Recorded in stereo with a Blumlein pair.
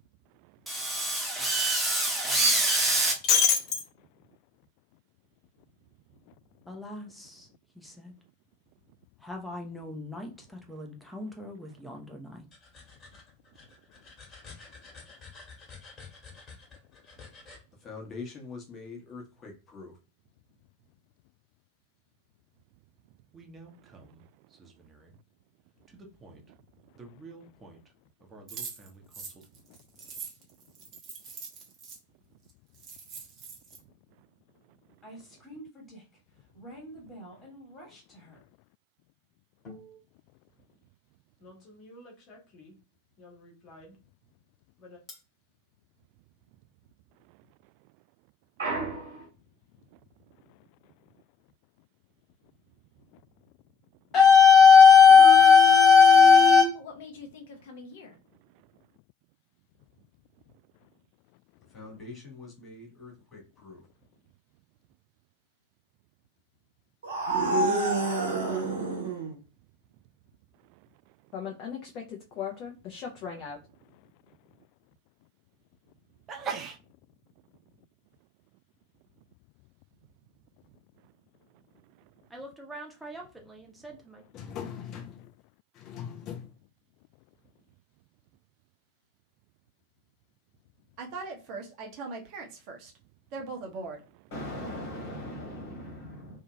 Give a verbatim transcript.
Alas, he said, have I no knight that will encounter with yonder knight? The foundation was made earthquake-proof. We now come, says Veneering, to the point, the real point of our little family consult. I screamed for Dick, rang the bell, and rushed to her. Not a mule exactly, Jan replied, but a... What made you think of coming here? The foundation was made earthquake-proof. From an unexpected quarter, a shot rang out. I looked around triumphantly and said to my... I thought at first I'd tell my parents first. They're both aboard.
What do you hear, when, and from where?
0.7 s a drill: 10° right, 0.7 m
3.2 s breaking glass: 35° left, 0.6 m
6.7 s a woman speaking: 5° left, 0.7 m
12.5 s breathing: 25° left, 1.4 m
17.7 s a man speaking: 25° left, 1.0 m
23.3 s a man speaking: 20° right, 0.8 m
28.5 s keys jangling: 30° right, 0.8 m
35.0 s a woman speaking: 15° left, 1.4 m
39.6 s a guitar: 30° left, 1.6 m
41.4 s a woman speaking: 35° left, 1.2 m
45.1 s cutlery clinking: 20° left, 0.7 m
48.6 s a clunk: 65° right, 1.5 m
54.1 s a scream: 30° left, 1.6 m
56.7 s a woman speaking: 55° left, 0.8 m
61.6 s a man speaking: 25° left, 1.6 m
67.0 s a scream: 65° right, 1.2 m
71.3 s a woman speaking: 40° left, 0.6 m
76.3 s a sneeze: 30° right, 0.5 m
82.3 s a woman speaking: 5° right, 0.9 m
84.3 s a drawer: 35° left, 0.5 m
91.0 s a woman speaking: 40° right, 0.8 m
94.3 s an explosion: 50° left, 1.3 m